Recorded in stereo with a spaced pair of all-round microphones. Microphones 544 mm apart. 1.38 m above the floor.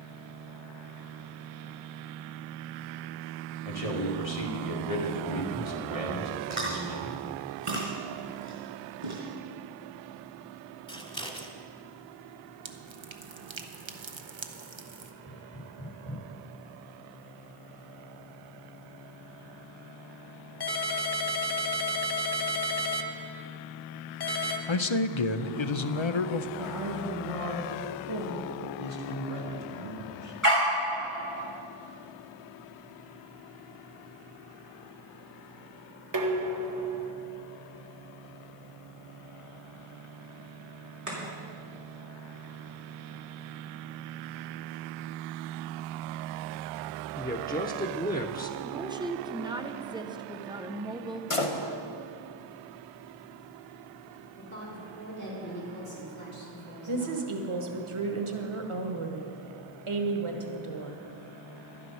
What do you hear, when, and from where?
3.6 s a man speaking: 85° left, 1.8 m
6.5 s chewing: 70° right (ahead or behind), 4 m
10.9 s scissors: 10° left (ahead or behind), 1.3 m
12.7 s dripping: 55° right (ahead or behind), 0.8 m
15.2 s knocking: 65° left (ahead or behind), 3 m
20.6 s a ringtone: 45° left (ahead or behind), 0.9 m
24.7 s a man speaking: 55° left (ahead or behind), 0.7 m
26.6 s a woman speaking: 65° right (ahead or behind), 2.5 m
28.8 s a man speaking: 75° right (ahead or behind), 3 m
30.4 s a dog barking: 35° left (ahead or behind), 3.5 m
36.1 s dishes clattering: 35° right (ahead or behind), 1.0 m
41.1 s chopping: 30° right (ahead or behind), 3 m
47.2 s a man speaking: 15° left (ahead or behind), 0.6 m
48.6 s a woman speaking: 10° right (ahead or behind), 0.9 m
51.3 s a door slam: 70° left (ahead or behind), 1.0 m
54.4 s a woman speaking: 20° left (ahead or behind), 5 m
56.9 s a woman speaking: 60° right (ahead or behind), 1.3 m